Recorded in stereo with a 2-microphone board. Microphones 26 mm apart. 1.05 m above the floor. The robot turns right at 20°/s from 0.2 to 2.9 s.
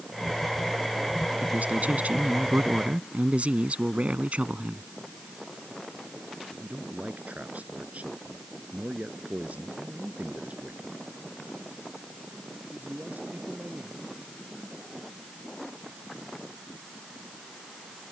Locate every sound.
1.4 s a man speaking: 85° right; by 4.9 s 55° right (ahead or behind)
6.5 s a man speaking: 75° right (ahead or behind)
12.7 s a man speaking: 85° right